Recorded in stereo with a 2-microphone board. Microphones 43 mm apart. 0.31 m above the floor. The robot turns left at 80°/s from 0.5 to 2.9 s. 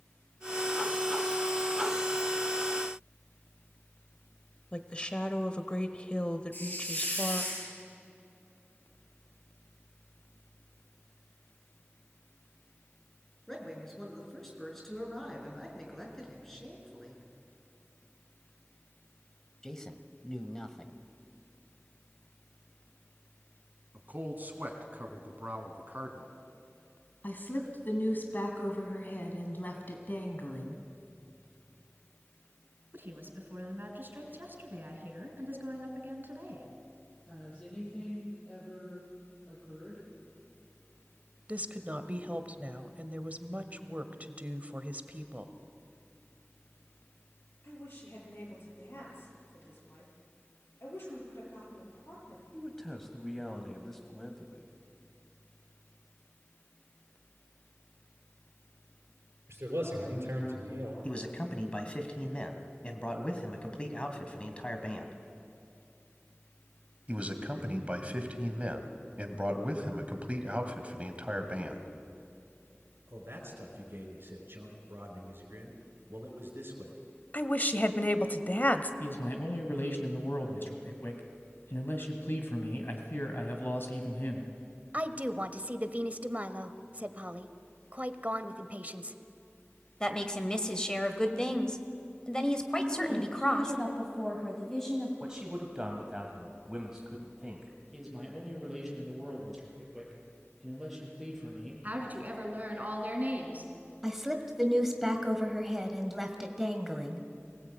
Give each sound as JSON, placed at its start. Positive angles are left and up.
{"t": 4.7, "sound": "a woman speaking", "side_deg": 25, "distance_m": 1.0}
{"t": 6.5, "sound": "a hiss", "side_deg": 50, "distance_m": 5.5}
{"t": 13.5, "sound": "a man speaking", "side_deg": 5, "distance_m": 4.5}
{"t": 19.6, "sound": "a man speaking", "side_deg": 15, "distance_m": 1.5}
{"t": 23.9, "sound": "a man speaking", "side_deg": -45, "distance_m": 2.5}
{"t": 27.2, "sound": "a woman speaking", "side_deg": 45, "distance_m": 2.0}
{"t": 32.9, "sound": "a woman speaking", "side_deg": -50, "distance_m": 4.0}
{"t": 37.3, "sound": "a woman speaking", "side_deg": 25, "distance_m": 9.5}
{"t": 41.5, "sound": "a woman speaking", "side_deg": -35, "distance_m": 1.3}
{"t": 47.6, "sound": "a woman speaking", "side_deg": 70, "distance_m": 7.0}
{"t": 52.5, "sound": "a man speaking", "side_deg": 10, "distance_m": 1.6}
{"t": 59.5, "sound": "a man speaking", "side_deg": -70, "distance_m": 5.0}
{"t": 61.0, "sound": "a man speaking", "side_deg": 25, "distance_m": 2.5}
{"t": 67.1, "sound": "a man speaking", "side_deg": -30, "distance_m": 2.0}
{"t": 73.1, "sound": "a man speaking", "side_deg": -65, "distance_m": 4.5}
{"t": 77.3, "sound": "a woman speaking", "side_deg": 40, "distance_m": 1.1}
{"t": 79.0, "sound": "a man speaking", "side_deg": 55, "distance_m": 2.0}
{"t": 84.9, "sound": "a woman speaking", "side_deg": -35, "distance_m": 1.0}
{"t": 90.0, "sound": "a woman speaking", "side_deg": 20, "distance_m": 1.5}
{"t": 92.7, "sound": "a woman speaking", "side_deg": 10, "distance_m": 2.0}
{"t": 95.2, "sound": "a man speaking", "side_deg": -20, "distance_m": 1.7}
{"t": 97.9, "sound": "a man speaking", "side_deg": 0, "distance_m": 7.0}
{"t": 101.8, "sound": "a woman speaking", "side_deg": -40, "distance_m": 4.0}
{"t": 104.0, "sound": "a woman speaking", "side_deg": -10, "distance_m": 1.4}